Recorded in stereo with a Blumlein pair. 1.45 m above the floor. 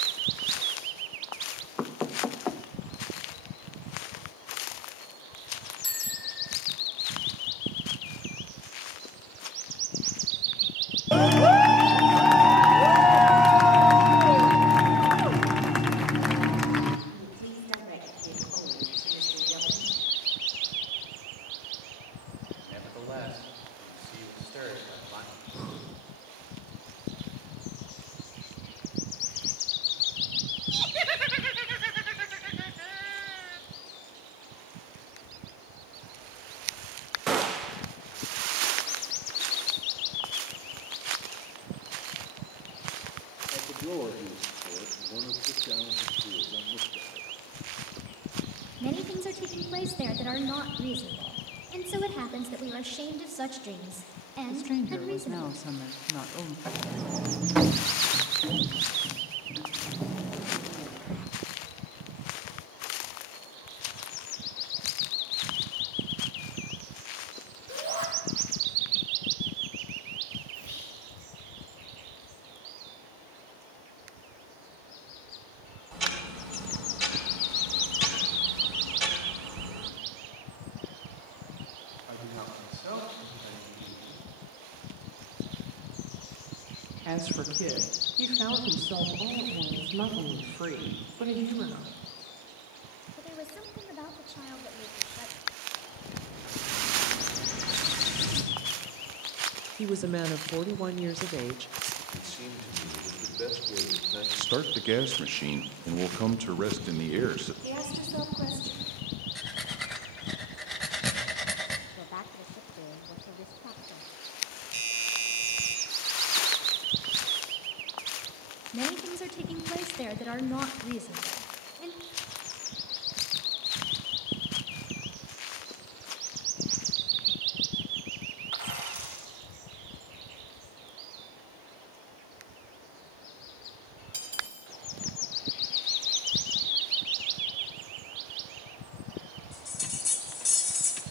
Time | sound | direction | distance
1.8 | knocking | 20° left | 0.6 m
5.8 | a bicycle bell | straight ahead | 3 m
11.1 | a clap | 5° left | 1.0 m
17.1 | a woman speaking | 65° right | 4 m
22.6 | a man speaking | 45° right | 3.5 m
25.3 | breathing | 20° right | 0.7 m
30.7 | laughter | 25° right | 0.6 m
37.3 | a gunshot | 20° right | 0.9 m
43.5 | a man speaking | 10° right | 2.5 m
48.8 | a woman speaking | 20° right | 2 m
54.5 | a woman speaking | 20° left | 1.3 m
56.6 | a sliding door | 10° right | 0.7 m
67.7 | a shout | 65° right | 5 m
70.5 | whispering | 60° right | 4 m
75.9 | ticking | 25° right | 3.5 m
82.1 | a man speaking | 65° right | 3 m
87.0 | a woman speaking | 45° right | 2.0 m
93.2 | a woman speaking | 5° left | 1.9 m
96.1 | an explosion | 30° right | 3 m
99.8 | a woman speaking | 35° right | 0.6 m
102.1 | a man speaking | 20° right | 3 m
104.3 | a man speaking | 40° right | 0.8 m
107.6 | a woman speaking | 70° right | 3 m
109.3 | breathing | straight ahead | 1.4 m
111.9 | a woman speaking | 55° left | 0.5 m
114.7 | a doorbell | 60° right | 2.5 m
118.7 | a woman speaking | 5° left | 1.6 m
128.5 | a dropped coin | 65° right | 4.5 m
134.1 | cutlery clinking | 65° right | 4.5 m
139.5 | a bell | 10° left | 1.7 m